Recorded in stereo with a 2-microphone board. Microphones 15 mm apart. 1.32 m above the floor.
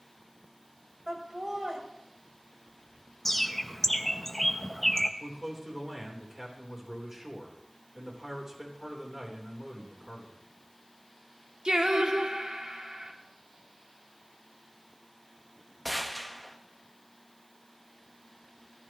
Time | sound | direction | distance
1.1 | laughter | 45° right (ahead or behind) | 6.5 m
3.2 | a bird | 20° left (ahead or behind) | 1.0 m
5.2 | a man speaking | 30° right (ahead or behind) | 4 m
11.7 | singing | 75° right (ahead or behind) | 2.0 m
15.8 | a gunshot | 5° left (ahead or behind) | 1.5 m